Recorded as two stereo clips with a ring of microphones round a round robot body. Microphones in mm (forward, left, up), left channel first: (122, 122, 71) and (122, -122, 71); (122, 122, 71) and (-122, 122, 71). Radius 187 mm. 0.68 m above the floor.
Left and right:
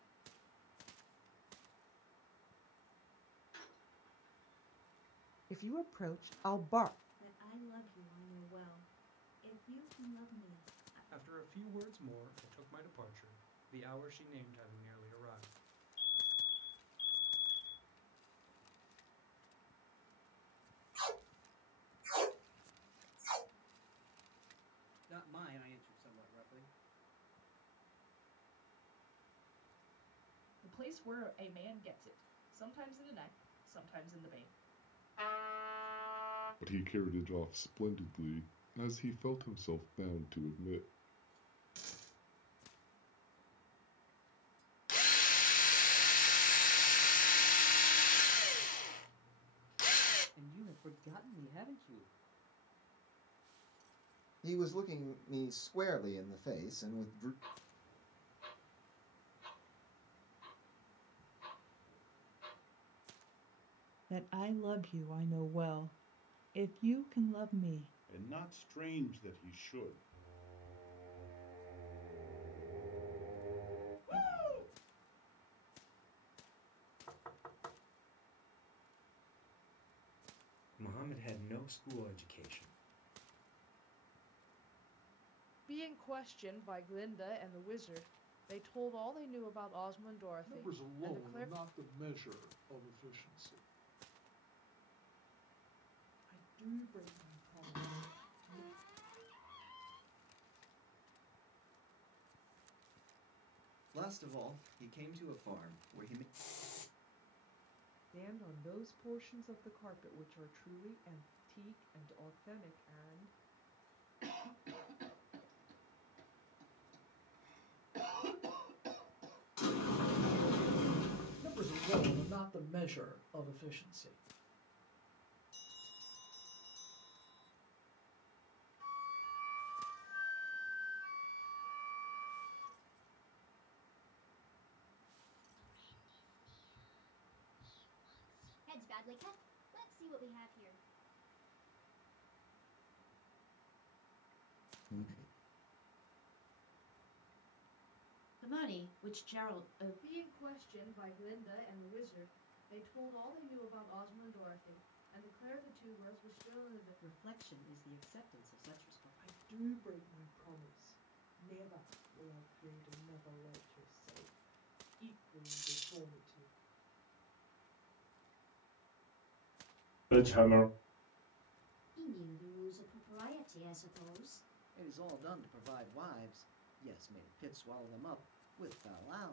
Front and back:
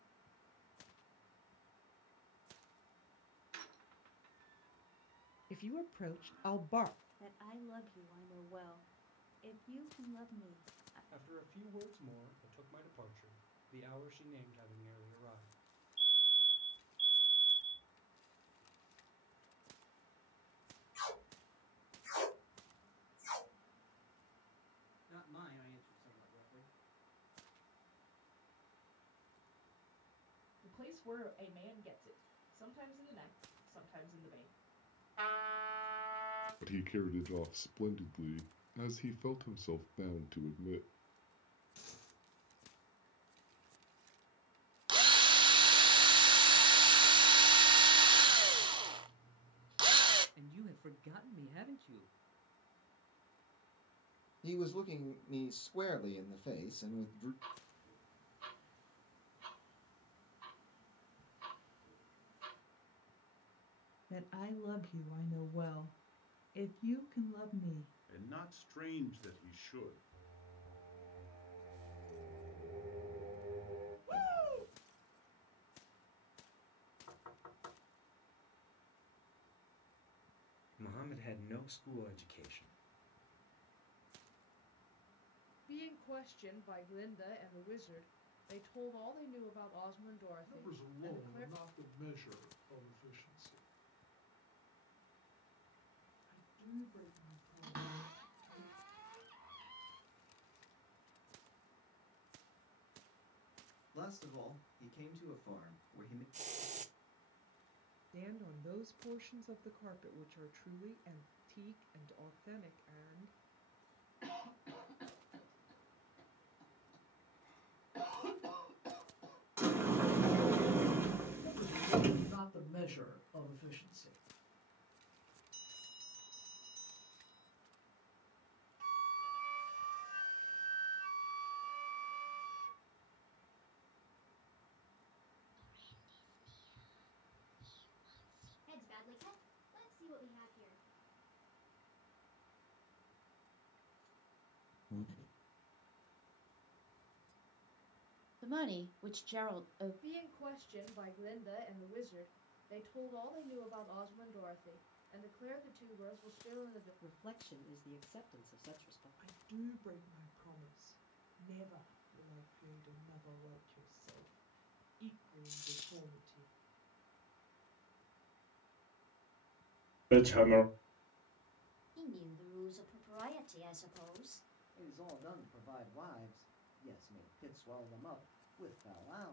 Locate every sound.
3.5 s a squeak: 170° left, 0.7 m
5.5 s a woman speaking: 20° left, 0.7 m
7.2 s a woman speaking: 85° left, 1.4 m
11.1 s a man speaking: 115° right, 0.8 m
16.0 s a fire alarm: 120° left, 3 m
20.9 s tape being pulled: 25° right, 1.5 m
25.1 s a man speaking: 40° right, 1.2 m
30.6 s a woman speaking: 95° right, 1.2 m
35.2 s a trumpet: 115° left, 3 m
36.6 s a man speaking: 45° left, 0.8 m
41.8 s a dropped coin: 50° right, 2 m
44.9 s a drill: 120° left, 0.5 m
50.4 s a man speaking: 160° right, 0.6 m
54.4 s a man speaking: 35° left, 0.9 m
57.4 s ticking: 150° left, 1.8 m
64.1 s a woman speaking: 35° right, 0.7 m
68.1 s a man speaking: 30° left, 1.1 m
70.1 s singing: 140° right, 0.7 m
74.1 s a shout: 140° left, 2.5 m
77.1 s knocking: 5° left, 1.6 m
80.8 s a man speaking: 40° left, 1.2 m
85.7 s a woman speaking: straight ahead, 0.7 m
90.5 s a man speaking: 20° right, 1.5 m
96.3 s a woman speaking: 50° right, 1.7 m
97.6 s a cupboard door: 130° left, 3.5 m
103.9 s a man speaking: 40° right, 1.4 m
106.3 s a hiss: 115° left, 0.5 m
108.1 s a woman speaking: 175° left, 0.7 m
114.2 s a cough: 80° right, 1.1 m
119.6 s a sliding door: 100° left, 0.9 m
121.4 s a man speaking: 5° right, 1.9 m
125.5 s a bell: 125° left, 3.5 m
128.8 s a flute: 135° left, 0.6 m
135.6 s whispering: 135° left, 0.6 m
138.7 s a woman speaking: 45° right, 1.3 m
144.9 s breathing: 55° left, 0.8 m
148.4 s a woman speaking: 105° left, 1.3 m
150.0 s a woman speaking: 135° left, 1.8 m
157.0 s a man speaking: 70° left, 1.0 m
159.2 s a woman speaking: straight behind, 1.2 m
165.4 s a dropped coin: straight ahead, 1.3 m
170.1 s hammering: 130° left, 3 m
172.0 s a woman speaking: 95° left, 1.7 m
174.8 s a man speaking: 80° right, 1.0 m